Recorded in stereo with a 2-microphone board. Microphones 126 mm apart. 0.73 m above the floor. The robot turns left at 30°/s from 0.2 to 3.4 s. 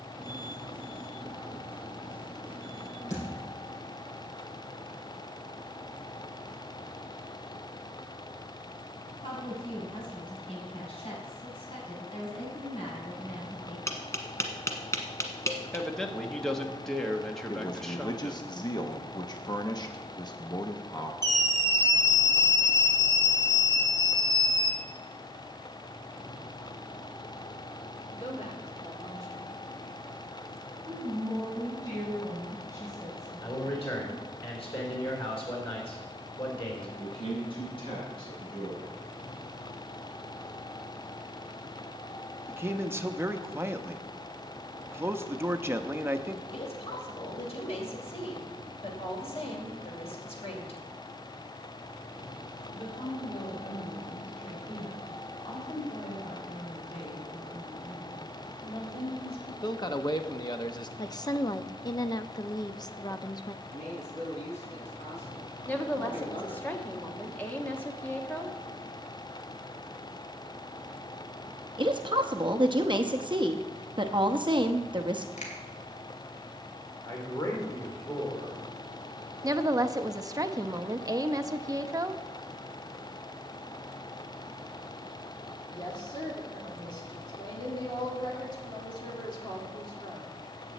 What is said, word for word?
Probably few customers who came to cash checks expected that there was anything the matter with the man from April. Evidently, he doesn't dare venture it back to shop. It was religious zeal which furnished this motive power. Go back to the lunchroom. Good morning, dear one, she said. I will return and spend in your house what nights, what days. There came two taps at the door. He came in so very quietly. Closed the door gently, and I think it is possible that you may succeed, but all the same, the risk is great. The Congo often go out during the day. Bill got away from the others as like sunlight in and out the leaves. The robins went. Made as little use of it as possible. Nevertheless, it was a striking moment, eh, Messer Pietro? It is possible that you may succeed, but all the same, the risk. I greatly deplore. Nevertheless, it was a striking moment, eh, Messer Pietro? Yes, sir. Explaining the old records from Ellis River is called Goose Run.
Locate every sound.
3.1 s a thud: 75° left (ahead or behind), 6.5 m; by 3.5 s 70° left (ahead or behind), 6.5 m
9.2 s a woman speaking: 45° left (ahead or behind), 6 m
13.9 s tapping: 25° left (ahead or behind), 1.3 m
15.7 s a man speaking: 5° left (ahead or behind), 1.1 m
17.5 s a man speaking: 35° left (ahead or behind), 0.8 m
21.2 s a scream: 35° right (ahead or behind), 2 m
28.1 s a woman speaking: 65° left (ahead or behind), 2.0 m
30.9 s a woman speaking: 25° left (ahead or behind), 4.5 m
33.4 s a man speaking: 45° left (ahead or behind), 4 m
37.0 s a man speaking: 40° left (ahead or behind), 6.5 m
42.5 s a man speaking: 20° right (ahead or behind), 0.6 m
46.5 s a woman speaking: 55° left (ahead or behind), 3 m
52.7 s a woman speaking: 50° left (ahead or behind), 3.5 m
59.6 s a man speaking: 35° left (ahead or behind), 0.8 m
61.0 s a woman speaking: 30° left (ahead or behind), 0.5 m
63.6 s a man speaking: 60° left (ahead or behind), 5.5 m
65.7 s a woman speaking: 15° left (ahead or behind), 1.3 m
71.8 s a woman speaking: 40° right (ahead or behind), 0.7 m
75.4 s a finger snap: 80° left, 2.5 m
77.0 s a man speaking: 25° left (ahead or behind), 3 m
79.4 s a woman speaking: 30° right (ahead or behind), 0.6 m
85.7 s a woman speaking: 35° left (ahead or behind), 2 m